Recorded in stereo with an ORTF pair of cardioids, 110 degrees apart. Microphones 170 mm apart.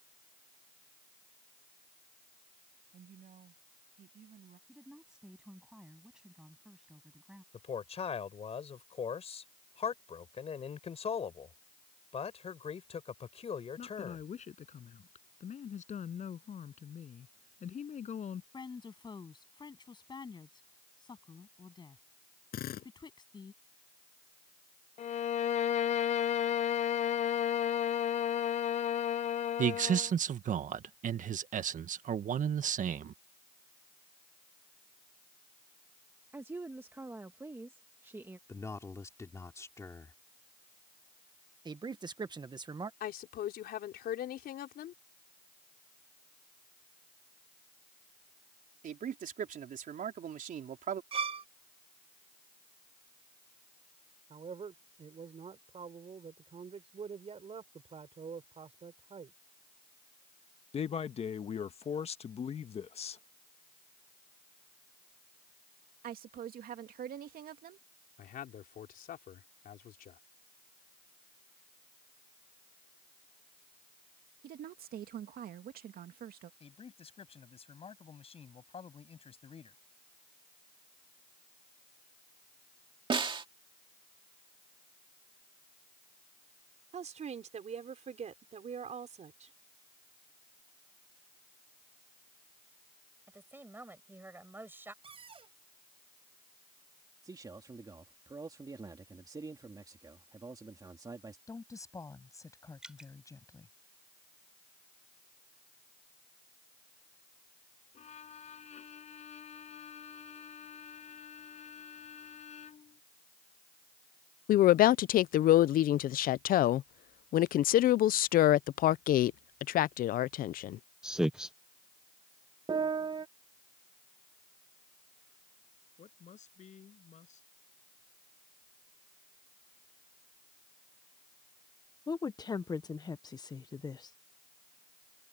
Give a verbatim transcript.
And you know, he even he did not stay to inquire which had gone first over the ground. The poor child was, of course, heartbroken and inconsolable, but her grief took a peculiar not turn. Not that I wish it to come out. The man has done no harm to me, and he may go on friends or foes, French or Spaniards, succor or death. Betwixt thee. The existence of God and his essence are one and the same. As you and Miss Carlyle please, she answered. The Nautilus did not stir. A brief description of this remark. I suppose you haven't heard anything of them? A brief description of this remarkable machine will probably... However, it was not probable that the convicts would have yet left the plateau of Prospect Heights. Day by day, we are forced to believe this. I suppose you haven't heard anything of them? I had therefore to suffer, as was just. He did not stay to inquire which had gone first. A brief description of this remarkable machine will probably interest the reader. How strange that we ever forget that we are all such. At the same moment, he heard a most shock. Seashells from the Gulf, pearls from the Atlantic, and obsidian from Mexico have also been found side by side. Don't despond, said Carton very gently. We were about to take the road leading to the chateau when a considerable stir at the park gate attracted our attention. Six. What must be, must. What would Temperance and Hepsy say to this?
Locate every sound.
2.9 s a woman speaking: 50° right
4.7 s a woman speaking: 5° right
7.5 s a man speaking: 35° left
13.8 s a woman speaking: 40° left
18.5 s a woman speaking: 25° left
22.5 s a drill: 60° left
25.0 s a violin: 40° left
29.6 s a man speaking: 50° right
36.3 s a woman speaking: 15° right
38.5 s a man speaking: 15° left
41.6 s a man speaking: 25° right
43.0 s a woman speaking: 65° left
48.8 s a man speaking: 50° right
51.1 s a violin: 35° right
54.3 s a man speaking: 35° right
60.7 s a man speaking: 35° left
66.0 s a woman speaking: 60° right
68.2 s a man speaking: 55° left
74.4 s a woman speaking: 60° right
76.6 s a man speaking: 35° left
83.1 s a snare drum: 30° right
86.9 s a woman speaking: 45° right
93.3 s a woman speaking: 10° right
95.0 s a cupboard door: 35° right
97.2 s a man speaking: 20° right
101.5 s a woman speaking: 20° left
102.8 s dripping: 5° right
107.9 s a violin: 40° left
114.5 s a woman speaking: 55° left
121.0 s a man speaking: 5° right
122.7 s a piano: 25° right
126.0 s a woman speaking: 45° left
132.1 s a woman speaking: 25° left